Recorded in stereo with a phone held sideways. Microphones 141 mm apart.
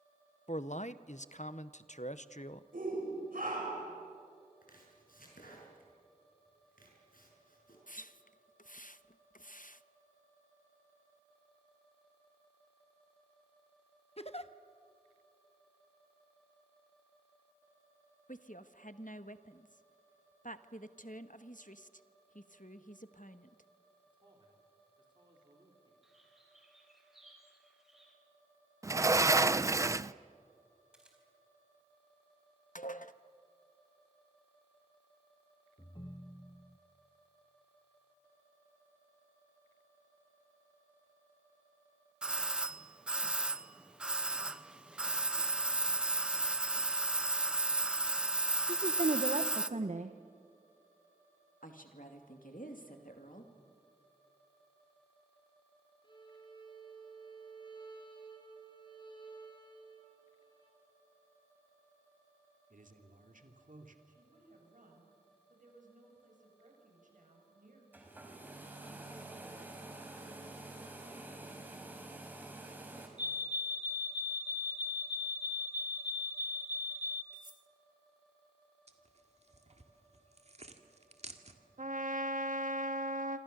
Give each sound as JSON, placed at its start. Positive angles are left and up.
{"t": 0.5, "sound": "a man speaking", "side_deg": 55, "distance_m": 0.8}
{"t": 2.7, "sound": "a shout", "side_deg": -85, "distance_m": 7.0}
{"t": 4.6, "sound": "chopping", "side_deg": 85, "distance_m": 6.0}
{"t": 7.9, "sound": "a splash", "side_deg": 70, "distance_m": 0.6}
{"t": 14.2, "sound": "a giggle", "side_deg": 45, "distance_m": 0.9}
{"t": 18.3, "sound": "a woman speaking", "side_deg": 70, "distance_m": 1.1}
{"t": 24.1, "sound": "a man speaking", "side_deg": -35, "distance_m": 4.5}
{"t": 26.0, "sound": "a bird", "side_deg": -5, "distance_m": 6.0}
{"t": 28.8, "sound": "a sliding door", "side_deg": -20, "distance_m": 0.5}
{"t": 30.9, "sound": "a camera shutter", "side_deg": -5, "distance_m": 4.0}
{"t": 32.8, "sound": "dishes clattering", "side_deg": 65, "distance_m": 0.9}
{"t": 35.8, "sound": "a ringtone", "side_deg": 35, "distance_m": 0.6}
{"t": 42.2, "sound": "a doorbell", "side_deg": -5, "distance_m": 0.9}
{"t": 48.7, "sound": "a woman speaking", "side_deg": -55, "distance_m": 1.0}
{"t": 51.6, "sound": "a woman speaking", "side_deg": 75, "distance_m": 2.5}
{"t": 56.0, "sound": "a violin", "side_deg": 35, "distance_m": 4.0}
{"t": 62.7, "sound": "a man speaking", "side_deg": -65, "distance_m": 2.5}
{"t": 64.1, "sound": "a woman speaking", "side_deg": -70, "distance_m": 6.5}
{"t": 67.9, "sound": "a hair dryer", "side_deg": -15, "distance_m": 4.5}
{"t": 73.2, "sound": "a fire alarm", "side_deg": 30, "distance_m": 2.0}
{"t": 77.3, "sound": "cutlery clinking", "side_deg": 70, "distance_m": 2.0}
{"t": 78.9, "sound": "tearing paper", "side_deg": -50, "distance_m": 2.0}
{"t": 81.8, "sound": "a trumpet", "side_deg": -70, "distance_m": 1.2}